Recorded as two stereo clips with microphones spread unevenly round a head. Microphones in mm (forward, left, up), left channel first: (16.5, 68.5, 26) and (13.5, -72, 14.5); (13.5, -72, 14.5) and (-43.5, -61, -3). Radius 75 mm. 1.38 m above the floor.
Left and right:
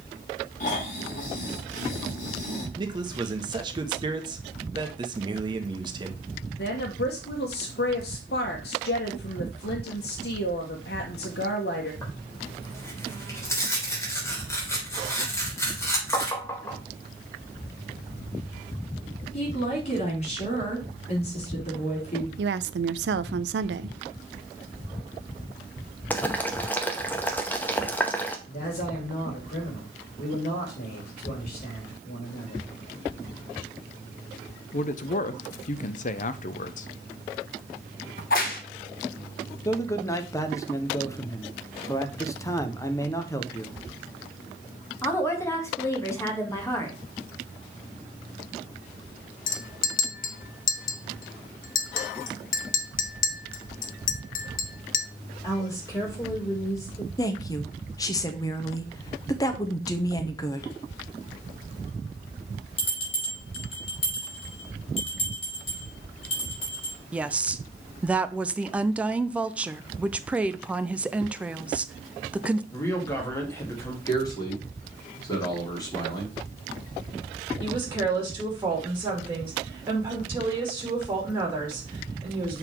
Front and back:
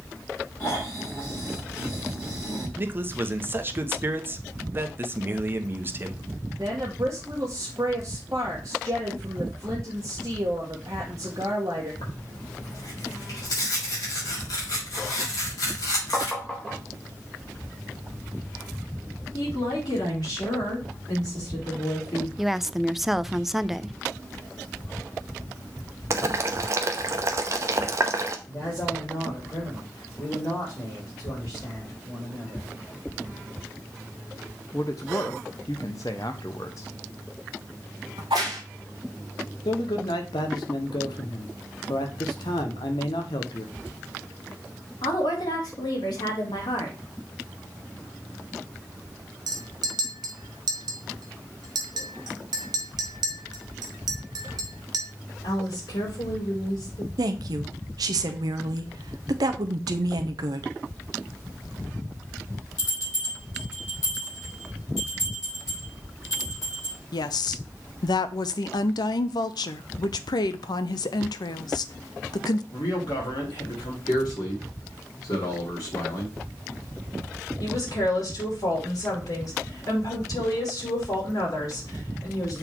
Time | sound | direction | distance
0.6 | snoring | 55° left | 2.5 m
2.8 | a man speaking | 150° right | 1.1 m
6.6 | a woman speaking | 110° left | 1.2 m
12.0 | tearing paper | 20° left | 3 m
16.1 | tapping | 30° left | 0.9 m
19.3 | a woman speaking | 45° left | 4.5 m
22.4 | a woman speaking | 95° right | 0.5 m
26.1 | boiling | 145° left | 0.7 m
28.5 | a man speaking | 55° left | 2.5 m
34.7 | a man speaking | 55° left | 0.6 m
38.2 | a crack | 120° left | 1.1 m
39.6 | a man speaking | 20° left | 0.9 m
45.0 | a woman speaking | 20° left | 2 m
49.5 | a clink | 120° left | 0.7 m
55.4 | a woman speaking | 20° left | 4 m
57.2 | a woman speaking | 160° left | 0.8 m
62.8 | a bell | 40° left | 3 m
67.1 | a woman speaking | 10° right | 0.6 m
72.7 | a man speaking | 15° left | 2.5 m
74.0 | a man speaking | 25° left | 3 m
77.6 | a woman speaking | 15° right | 2.5 m